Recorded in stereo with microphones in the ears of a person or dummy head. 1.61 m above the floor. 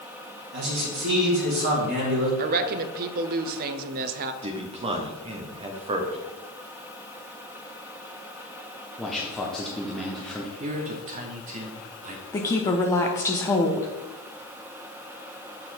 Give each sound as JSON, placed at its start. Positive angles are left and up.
{"t": 0.5, "sound": "a man speaking", "side_deg": -55, "distance_m": 1.8}
{"t": 2.4, "sound": "a woman speaking", "side_deg": -50, "distance_m": 0.6}
{"t": 4.4, "sound": "a man speaking", "side_deg": -30, "distance_m": 0.8}
{"t": 9.0, "sound": "a man speaking", "side_deg": 5, "distance_m": 0.7}
{"t": 10.6, "sound": "a man speaking", "side_deg": -35, "distance_m": 0.7}
{"t": 12.3, "sound": "a woman speaking", "side_deg": 15, "distance_m": 0.8}